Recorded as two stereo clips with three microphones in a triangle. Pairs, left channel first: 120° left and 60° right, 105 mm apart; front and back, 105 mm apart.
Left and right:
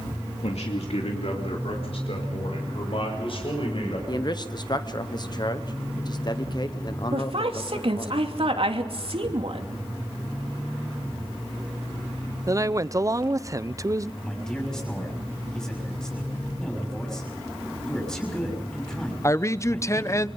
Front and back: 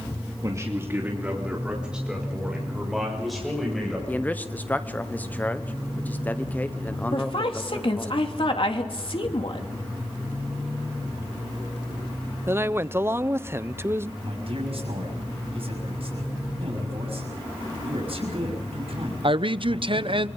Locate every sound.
0.4 s a man speaking: 125° left, 2.5 m; by 4.0 s 85° left, 7.5 m
4.1 s a man speaking: 75° left, 1.0 m
7.1 s a woman speaking: 30° right, 2.5 m
12.5 s a man speaking: 115° right, 0.6 m
14.2 s a man speaking: 160° right, 6 m
19.2 s a woman speaking: 175° left, 0.6 m